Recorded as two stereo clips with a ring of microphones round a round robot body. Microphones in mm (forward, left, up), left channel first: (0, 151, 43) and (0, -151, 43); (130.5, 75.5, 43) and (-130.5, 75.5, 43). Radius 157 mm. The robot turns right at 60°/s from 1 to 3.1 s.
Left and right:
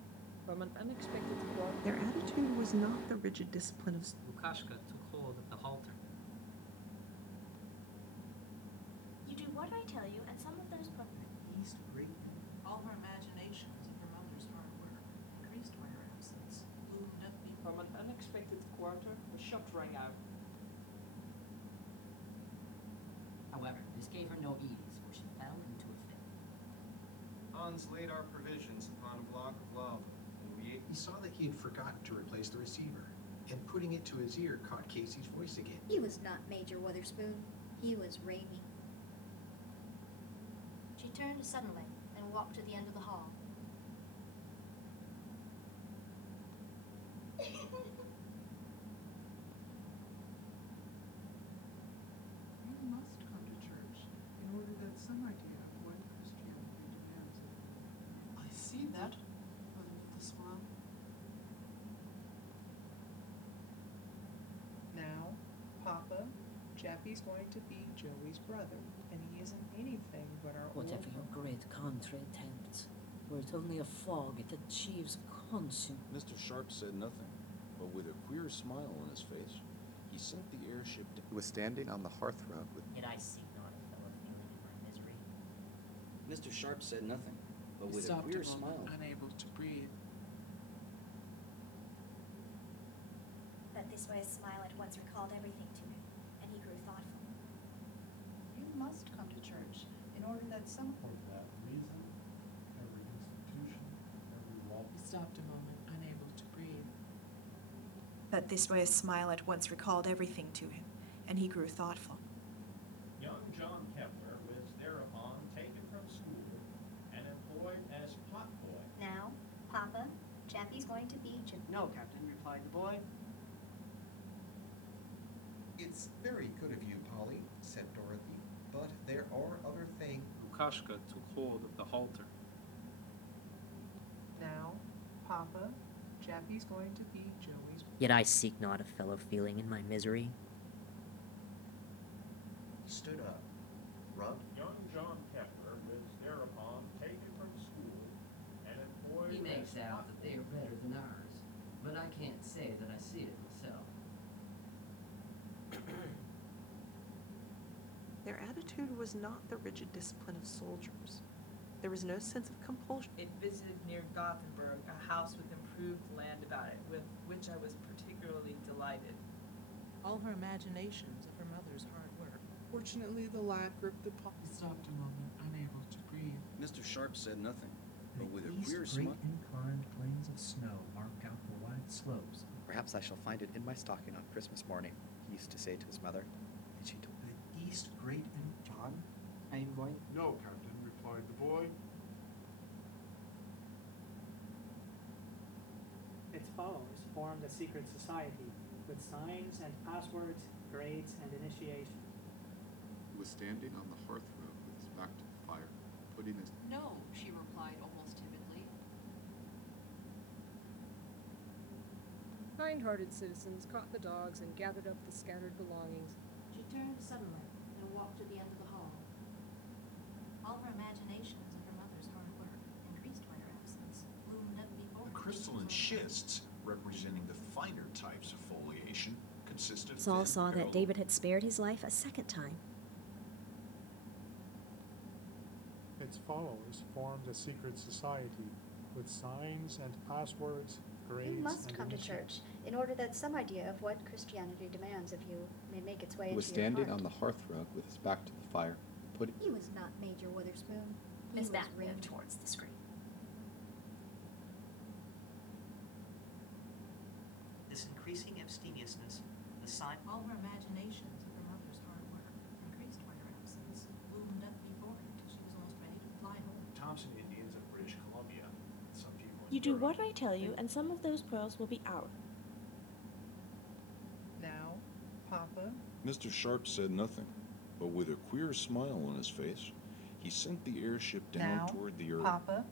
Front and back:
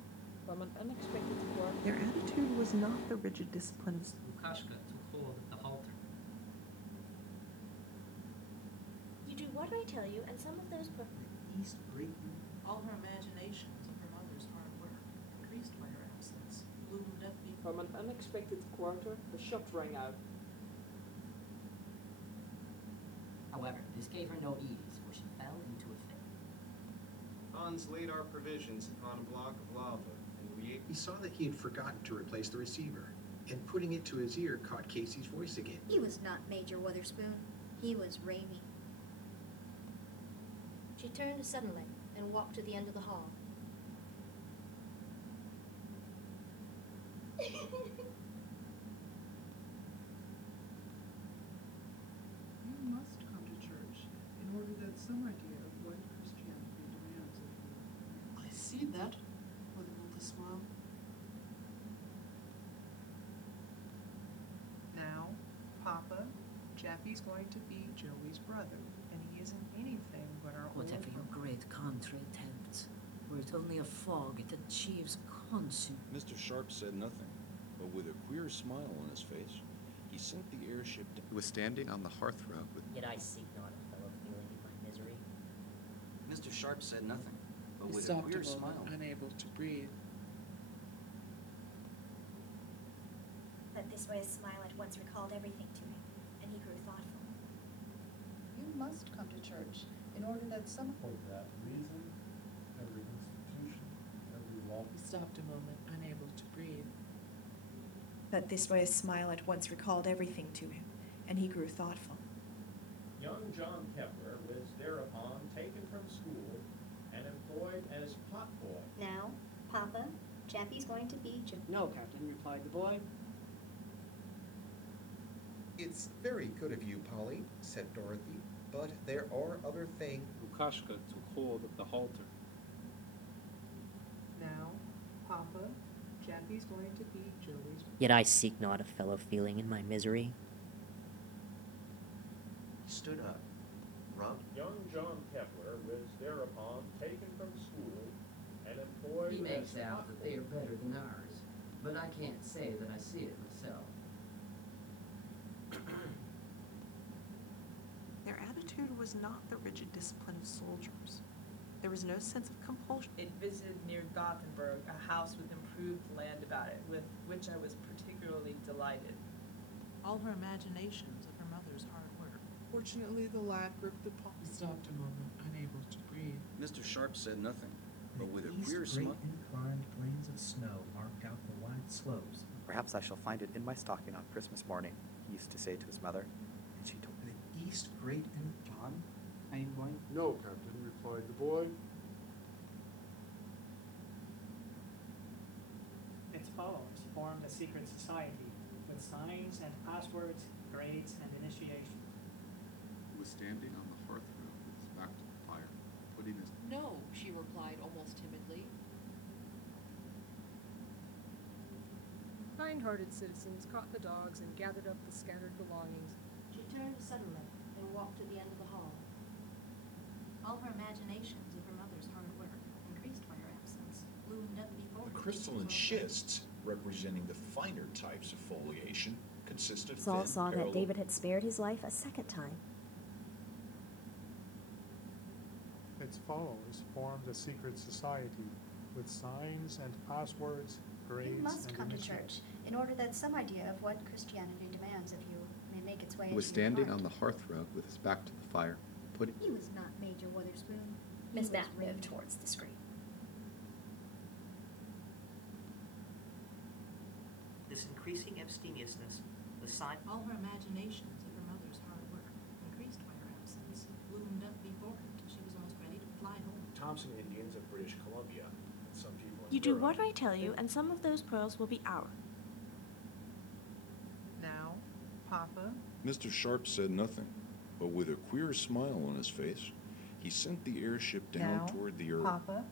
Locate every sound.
0.5 s a woman speaking: 60° right, 0.5 m; by 1.7 s 15° right, 0.5 m
1.8 s a woman speaking: straight behind, 0.7 m; by 4.1 s 105° right, 0.7 m
4.2 s a man speaking: 130° right, 2.5 m
9.3 s a woman speaking: 125° left, 3.5 m
11.1 s a man speaking: 110° left, 8.5 m
12.6 s a woman speaking: 135° left, 5.5 m
17.6 s a woman speaking: 100° left, 2.5 m
23.5 s a man speaking: 105° left, 5.5 m
27.5 s a man speaking: 120° left, 8 m
30.9 s a man speaking: 125° left, 10 m
35.9 s a woman speaking: 150° left, 2 m
41.0 s a woman speaking: 125° left, 3.5 m
47.4 s a giggle: 110° left, 6 m
52.6 s a woman speaking: 115° left, 9.5 m
58.4 s a woman speaking: 120° left, 8 m
64.9 s a woman speaking: 155° left, 2 m
70.7 s a woman speaking: 160° left, 1.5 m
76.1 s a man speaking: 150° left, 0.9 m
81.3 s a man speaking: 10° right, 0.5 m
82.9 s a man speaking: 110° left, 4.5 m
86.3 s a man speaking: 155° right, 1.9 m
87.9 s a woman speaking: 125° left, 2.0 m
93.7 s a woman speaking: 140° left, 5 m
98.5 s a woman speaking: 105° left, 4.5 m
101.0 s a man speaking: 100° left, 3.5 m
104.9 s a woman speaking: 135° left, 3.5 m
108.3 s a woman speaking: 60° right, 1.0 m
113.2 s a man speaking: 105° left, 6 m
119.0 s a woman speaking: 115° left, 3.5 m
121.7 s a man speaking: 110° left, 2 m
125.8 s a man speaking: 95° left, 4 m
130.4 s a man speaking: 115° right, 1.2 m
134.4 s a woman speaking: 115° right, 1.6 m
138.0 s a man speaking: 130° left, 0.5 m
142.8 s a man speaking: 145° left, 3.5 m
144.5 s a man speaking: 110° left, 4.5 m
149.3 s a woman speaking: 105° left, 5.5 m
155.7 s throat clearing: 150° left, 3.5 m
158.2 s a woman speaking: straight ahead, 1.1 m
163.2 s a woman speaking: 140° left, 4 m
170.0 s a woman speaking: 35° right, 0.8 m
172.7 s a woman speaking: 135° right, 1.1 m
174.4 s a woman speaking: 120° left, 9 m
176.6 s a man speaking: 145° left, 1.5 m
178.1 s a man speaking: 115° left, 9 m
182.7 s a man speaking: 105° left, 0.7 m
187.2 s a man speaking: 135° left, 5 m
188.7 s a man speaking: 100° right, 1.6 m
190.1 s a man speaking: 105° left, 2.5 m
196.3 s a man speaking: 175° right, 2.5 m
203.1 s a man speaking: 50° right, 1.5 m
206.6 s a woman speaking: 120° left, 3 m
212.6 s a woman speaking: 140° right, 0.7 m
216.5 s a woman speaking: 145° left, 2.5 m
220.4 s a woman speaking: 125° left, 7.5 m
225.0 s a man speaking: 120° left, 3 m
230.0 s a woman speaking: 75° right, 0.5 m
236.0 s a man speaking: 45° right, 0.8 m
241.2 s a woman speaking: straight behind, 2.5 m
246.3 s a man speaking: 25° left, 0.7 m
249.4 s a woman speaking: 55° right, 0.9 m
251.3 s a woman speaking: 120° left, 4 m
257.7 s a man speaking: 95° left, 3.5 m
260.1 s a woman speaking: 115° left, 7.5 m
266.8 s a man speaking: 115° left, 4 m
269.5 s a woman speaking: 20° left, 0.8 m
274.4 s a woman speaking: 150° left, 1.1 m
276.0 s a man speaking: 35° left, 0.8 m
281.4 s a woman speaking: 80° right, 1.3 m